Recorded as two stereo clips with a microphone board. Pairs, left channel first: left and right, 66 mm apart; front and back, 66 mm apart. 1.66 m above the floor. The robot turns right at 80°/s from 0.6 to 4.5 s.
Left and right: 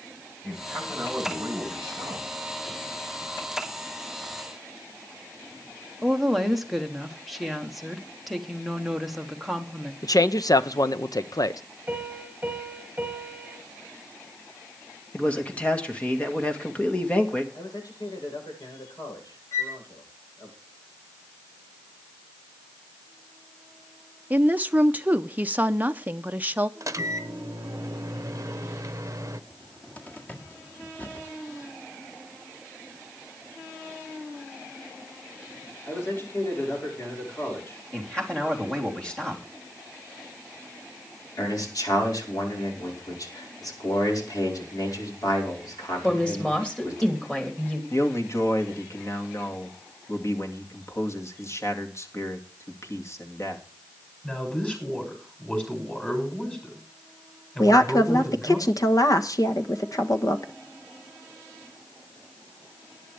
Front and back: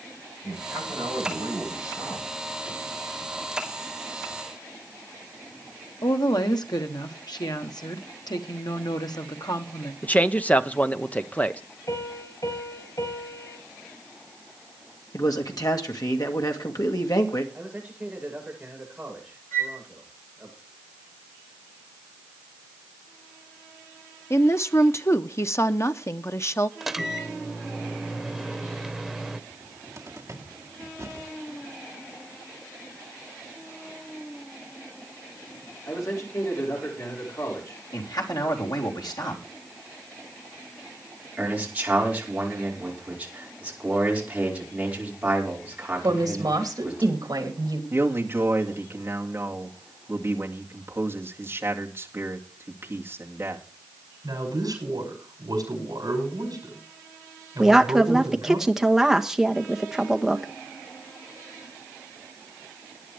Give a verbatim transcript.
You half an hour before "Oh, the light is good enough," she answered, taking no notice of the compliment. The change itself is one that will take place. It was a catastrophe that would have completely vanquished. I was educated at Upper Canada College, Toronto. Oh. In this room, too, he saw nothing but a shelf. I was educated at Upper Canada College. In half an hour, the way will be stopped. Ernest challenged wonderment with which this glorious page of nature's Bible was contemplated. For Miss Marston inquired new. The only joy that he can now know will be when he composes his shattered spirit to peace and death. Now this water was the water of wisdom. And we ought to have left the kitchen till last, she added with a troubled look.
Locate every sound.
0.4 s a man speaking: 160° left, 9 m; by 2.3 s 65° right, 9 m
6.0 s a woman speaking: straight ahead, 1.3 m
10.0 s a man speaking: 70° left, 0.8 m
11.9 s a piano: 25° right, 4.5 m
15.1 s a man speaking: 20° left, 2 m
17.5 s a man speaking: 105° left, 8.5 m
19.5 s a flute: 45° left, 5 m
24.3 s a woman speaking: 30° right, 0.7 m
26.8 s a microwave: 95° right, 0.7 m
29.5 s a cupboard door: 150° left, 1.8 m
35.9 s a man speaking: 40° left, 5 m
37.9 s a man speaking: 15° left, 3.5 m
41.4 s a man speaking: 115° left, 5 m
46.0 s a woman speaking: 165° left, 3 m
47.9 s a man speaking: 130° left, 2 m
54.2 s a man speaking: 160° left, 6.5 m
57.6 s a woman speaking: 100° left, 1.2 m